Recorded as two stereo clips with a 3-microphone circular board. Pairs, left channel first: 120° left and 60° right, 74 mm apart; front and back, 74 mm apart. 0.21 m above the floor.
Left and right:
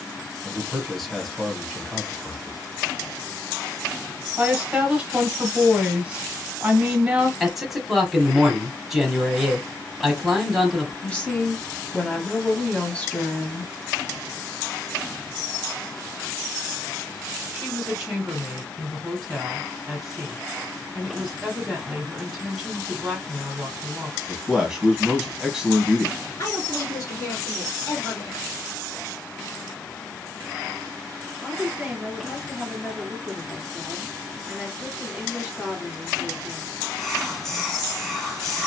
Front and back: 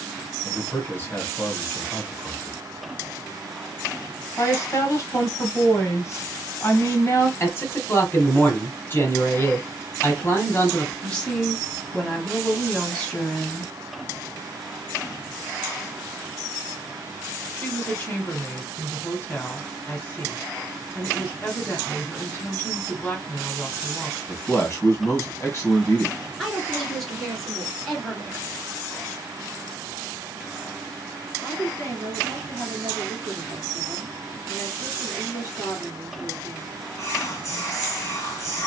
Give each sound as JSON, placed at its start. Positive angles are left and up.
{"t": 0.4, "sound": "a man speaking", "azimuth_deg": 30, "distance_m": 1.5}
{"t": 4.4, "sound": "a woman speaking", "azimuth_deg": 5, "distance_m": 1.2}
{"t": 7.4, "sound": "a man speaking", "azimuth_deg": 20, "distance_m": 1.1}
{"t": 11.0, "sound": "a woman speaking", "azimuth_deg": 65, "distance_m": 1.2}
{"t": 17.5, "sound": "a woman speaking", "azimuth_deg": 20, "distance_m": 1.2}
{"t": 24.3, "sound": "a man speaking", "azimuth_deg": 15, "distance_m": 1.5}
{"t": 26.4, "sound": "a woman speaking", "azimuth_deg": 80, "distance_m": 2.5}
{"t": 31.4, "sound": "a woman speaking", "azimuth_deg": 10, "distance_m": 2.0}
{"t": 37.0, "sound": "whispering", "azimuth_deg": 35, "distance_m": 2.5}